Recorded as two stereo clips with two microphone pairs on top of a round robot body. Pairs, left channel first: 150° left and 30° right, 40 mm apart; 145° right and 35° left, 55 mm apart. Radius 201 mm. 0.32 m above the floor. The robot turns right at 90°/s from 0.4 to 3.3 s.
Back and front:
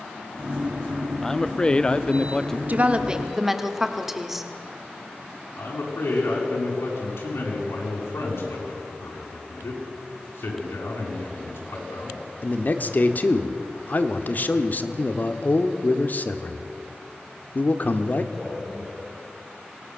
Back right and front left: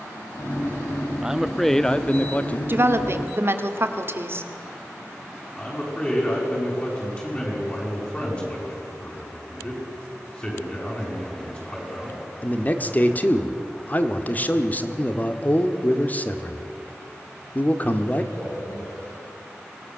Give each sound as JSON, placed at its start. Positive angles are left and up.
{"t": 1.2, "sound": "a man speaking", "azimuth_deg": 95, "distance_m": 0.9}
{"t": 2.7, "sound": "a woman speaking", "azimuth_deg": 0, "distance_m": 1.9}
{"t": 5.6, "sound": "a man speaking", "azimuth_deg": 145, "distance_m": 6.0}
{"t": 12.4, "sound": "a man speaking", "azimuth_deg": 165, "distance_m": 1.7}
{"t": 18.3, "sound": "a man speaking", "azimuth_deg": -125, "distance_m": 9.5}